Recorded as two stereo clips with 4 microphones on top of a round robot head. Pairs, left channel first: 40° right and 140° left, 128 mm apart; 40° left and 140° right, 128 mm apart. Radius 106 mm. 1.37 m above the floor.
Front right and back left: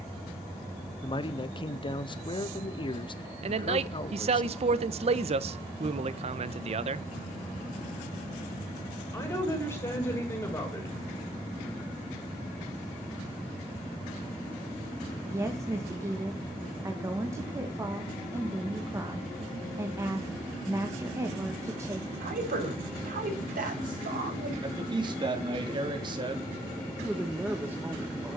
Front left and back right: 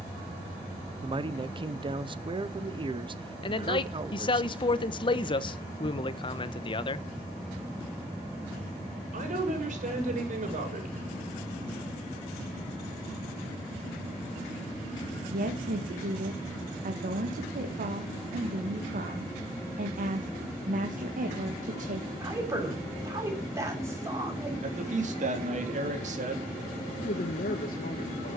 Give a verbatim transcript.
The mighty net came down square from the ears. And at night he sallies forth and slays us, gloomily commented the other. I don't understand anything about it. Yes, Mister Peter, I go into Pitfall and then you try, and ask Master Edward to take Piper, pipe that song. At the feast that night, Eric said, with a nervous moment.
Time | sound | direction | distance
1.0 | a man speaking | 90° right | 1.0 m
3.4 | a man speaking | 95° left | 0.9 m
9.1 | a woman speaking | 110° right | 6.5 m
15.3 | a woman speaking | 150° right | 2 m
22.2 | a woman speaking | 150° left | 7 m
24.6 | a man speaking | 165° right | 3.5 m
27.0 | a woman speaking | 60° left | 1.3 m